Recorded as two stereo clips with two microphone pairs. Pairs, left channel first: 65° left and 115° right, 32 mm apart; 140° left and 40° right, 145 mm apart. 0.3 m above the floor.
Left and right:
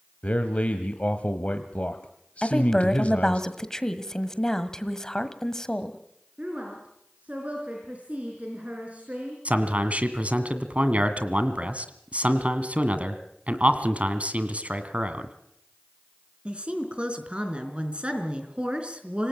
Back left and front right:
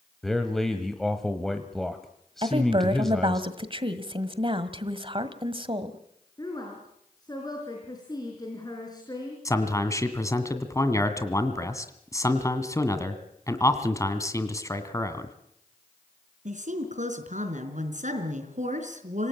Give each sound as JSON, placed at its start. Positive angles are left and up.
{"t": 0.2, "sound": "a man speaking", "azimuth_deg": 55, "distance_m": 1.3}
{"t": 2.4, "sound": "a woman speaking", "azimuth_deg": 0, "distance_m": 1.6}
{"t": 6.4, "sound": "a woman speaking", "azimuth_deg": -155, "distance_m": 4.5}
{"t": 9.4, "sound": "a man speaking", "azimuth_deg": -155, "distance_m": 2.0}
{"t": 16.4, "sound": "a woman speaking", "azimuth_deg": -65, "distance_m": 4.0}